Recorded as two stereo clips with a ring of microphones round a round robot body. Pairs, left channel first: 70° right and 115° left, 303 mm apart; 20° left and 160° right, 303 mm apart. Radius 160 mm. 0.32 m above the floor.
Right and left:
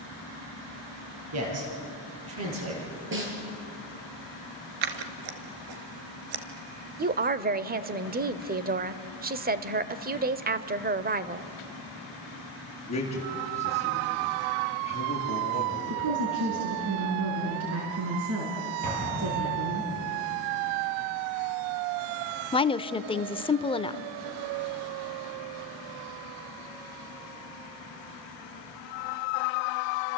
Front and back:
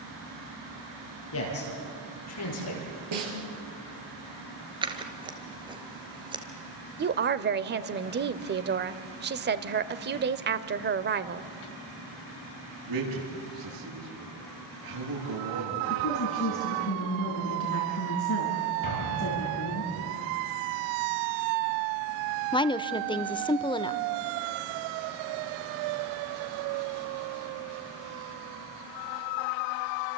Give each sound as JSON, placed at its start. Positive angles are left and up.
{"t": 1.3, "sound": "a man speaking", "azimuth_deg": 70, "distance_m": 8.0}
{"t": 3.1, "sound": "a snare drum", "azimuth_deg": 165, "distance_m": 5.5}
{"t": 4.8, "sound": "scissors", "azimuth_deg": 125, "distance_m": 1.8}
{"t": 7.0, "sound": "a woman speaking", "azimuth_deg": 160, "distance_m": 1.1}
{"t": 12.9, "sound": "a man speaking", "azimuth_deg": -140, "distance_m": 7.5}
{"t": 15.9, "sound": "a woman speaking", "azimuth_deg": 70, "distance_m": 4.5}
{"t": 18.8, "sound": "an explosion", "azimuth_deg": 50, "distance_m": 9.5}
{"t": 22.5, "sound": "a woman speaking", "azimuth_deg": -25, "distance_m": 0.9}